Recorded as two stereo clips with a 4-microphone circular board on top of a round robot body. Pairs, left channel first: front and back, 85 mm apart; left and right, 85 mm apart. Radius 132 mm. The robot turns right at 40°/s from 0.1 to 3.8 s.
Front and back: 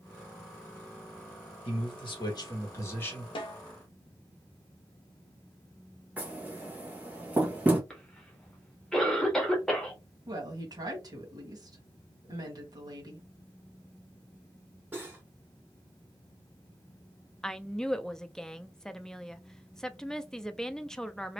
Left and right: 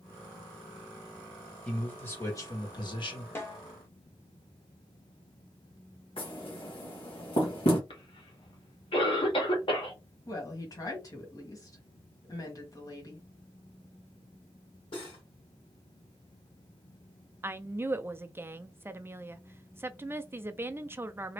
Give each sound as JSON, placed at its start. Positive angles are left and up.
{"t": 1.6, "sound": "a man speaking", "azimuth_deg": 10, "distance_m": 1.7}
{"t": 3.4, "sound": "a snare drum", "azimuth_deg": 25, "distance_m": 0.9}
{"t": 6.2, "sound": "knocking", "azimuth_deg": 105, "distance_m": 1.3}
{"t": 7.9, "sound": "a cough", "azimuth_deg": 85, "distance_m": 1.6}
{"t": 10.3, "sound": "a woman speaking", "azimuth_deg": 140, "distance_m": 1.8}
{"t": 14.9, "sound": "cutlery clinking", "azimuth_deg": 110, "distance_m": 2.0}
{"t": 17.4, "sound": "a woman speaking", "azimuth_deg": -75, "distance_m": 0.6}